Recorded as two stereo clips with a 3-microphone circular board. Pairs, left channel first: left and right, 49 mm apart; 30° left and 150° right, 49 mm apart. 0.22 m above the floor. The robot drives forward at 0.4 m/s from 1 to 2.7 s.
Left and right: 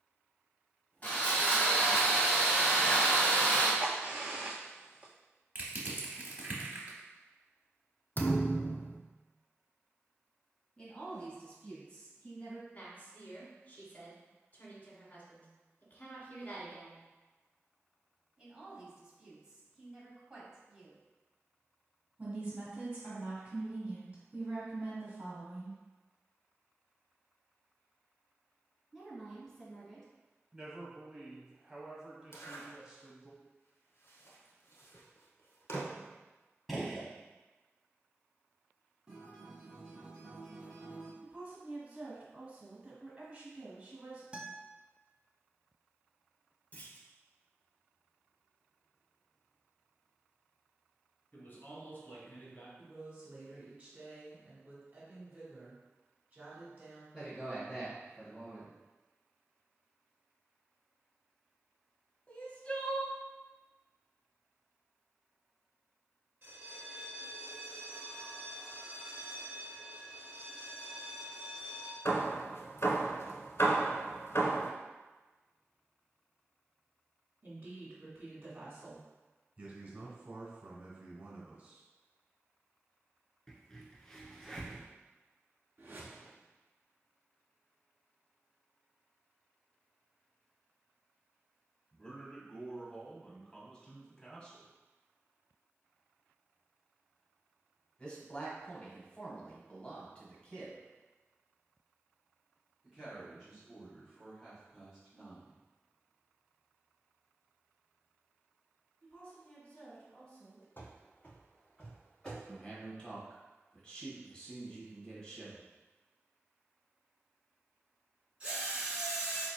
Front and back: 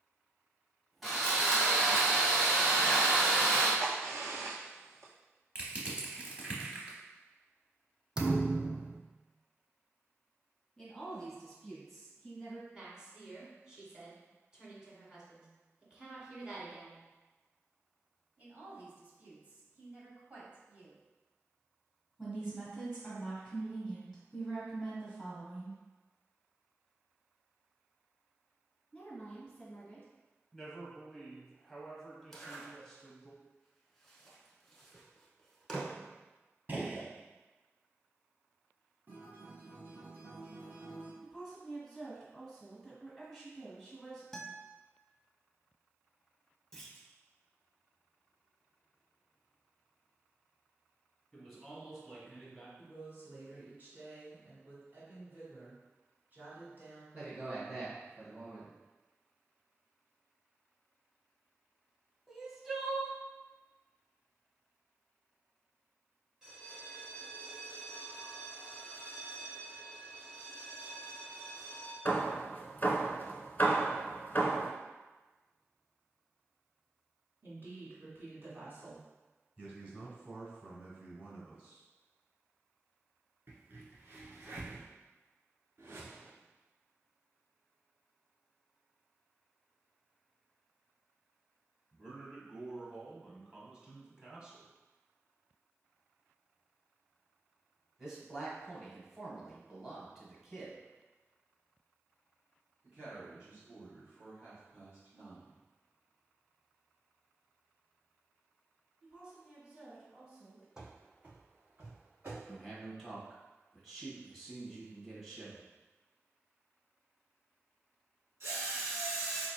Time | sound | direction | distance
1.0 | sawing | 120° left | 1.8 m
3.8 | a crack | 155° right | 1.4 m
5.5 | crushing | 100° right | 0.8 m
8.2 | a thud | 140° left | 0.6 m
10.8 | a woman speaking | 100° left | 1.5 m
12.7 | a woman speaking | 140° left | 1.5 m
18.4 | a woman speaking | 150° right | 1.2 m
22.2 | a woman speaking | 80° right | 1.7 m
28.9 | a woman speaking | 5° left | 1.1 m
30.5 | a man speaking | 40° right | 1.0 m
32.3 | a zipper | 110° left | 0.7 m
36.7 | a gunshot | straight behind | 0.7 m
39.1 | a guitar | 150° right | 1.2 m
41.2 | a woman speaking | 70° right | 1.7 m
44.3 | a guitar | 35° right | 0.8 m
46.7 | a clunk | 100° left | 0.6 m
51.3 | a man speaking | 115° left | 1.4 m
52.8 | a woman speaking | 130° right | 1.7 m
57.1 | a man speaking | straight behind | 1.4 m
62.3 | crying | 125° left | 0.6 m
66.4 | a bell | 75° right | 0.8 m
72.0 | hammering | 80° left | 0.6 m
77.4 | a woman speaking | 125° right | 1.7 m
79.6 | a man speaking | 95° right | 1.6 m
83.5 | a crack | 170° left | 0.9 m
85.8 | a whoosh | 125° right | 1.0 m
91.9 | a man speaking | 150° left | 1.0 m
98.0 | a man speaking | 135° left | 1.1 m
102.8 | a woman speaking | 165° right | 1.5 m
109.0 | a woman speaking | 150° left | 1.8 m
110.8 | running footsteps | 130° left | 0.6 m
112.5 | a man speaking | 125° left | 1.4 m
118.4 | a drill | 155° right | 1.9 m